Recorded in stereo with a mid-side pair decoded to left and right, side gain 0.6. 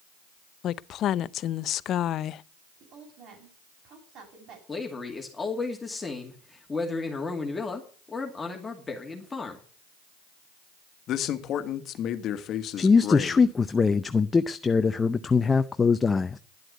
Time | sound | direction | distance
0.6 | a woman speaking | 55° left | 0.6 m
2.8 | a woman speaking | 60° right | 7 m
4.7 | a man speaking | 15° left | 2.5 m
11.1 | a man speaking | 55° left | 1.5 m
12.8 | a man speaking | 20° left | 0.6 m